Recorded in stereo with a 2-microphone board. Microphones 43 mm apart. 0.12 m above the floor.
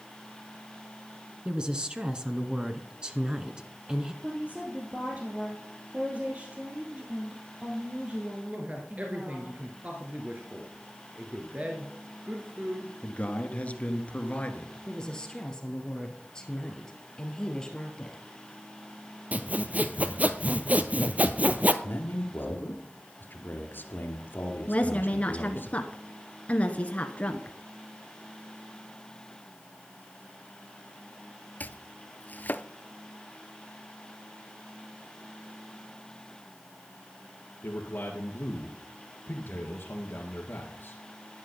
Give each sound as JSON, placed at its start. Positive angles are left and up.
{"t": 1.4, "sound": "a woman speaking", "side_deg": -20, "distance_m": 1.4}
{"t": 4.2, "sound": "a woman speaking", "side_deg": -30, "distance_m": 2.5}
{"t": 8.5, "sound": "a man speaking", "side_deg": -35, "distance_m": 1.9}
{"t": 13.0, "sound": "a man speaking", "side_deg": 35, "distance_m": 1.5}
{"t": 14.9, "sound": "a woman speaking", "side_deg": 15, "distance_m": 2.0}
{"t": 19.3, "sound": "sawing", "side_deg": -35, "distance_m": 0.9}
{"t": 21.8, "sound": "a man speaking", "side_deg": 50, "distance_m": 2.5}
{"t": 24.7, "sound": "a woman speaking", "side_deg": 35, "distance_m": 1.2}
{"t": 31.6, "sound": "chopping", "side_deg": 45, "distance_m": 0.6}
{"t": 37.6, "sound": "a man speaking", "side_deg": 55, "distance_m": 2.0}